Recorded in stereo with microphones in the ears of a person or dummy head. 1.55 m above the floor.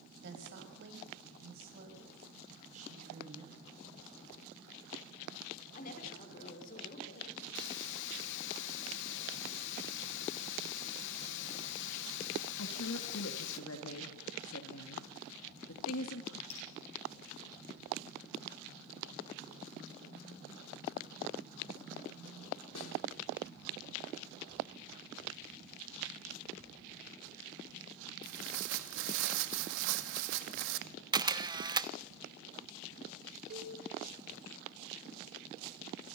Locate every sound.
0.2 s a woman speaking: 65° right (ahead or behind), 8 m; by 3.7 s 40° right (ahead or behind), 7.5 m
5.8 s a woman speaking: 45° left (ahead or behind), 5 m
7.5 s a hiss: 65° left (ahead or behind), 1.5 m
12.6 s a woman speaking: 80° left, 3.5 m
16.5 s dripping: 35° left (ahead or behind), 8 m
22.8 s a snare drum: 75° left (ahead or behind), 4.5 m
28.2 s tearing paper: 75° right (ahead or behind), 2.0 m
31.1 s a camera shutter: 20° right (ahead or behind), 0.9 m
33.5 s a cowbell: 50° right (ahead or behind), 2.5 m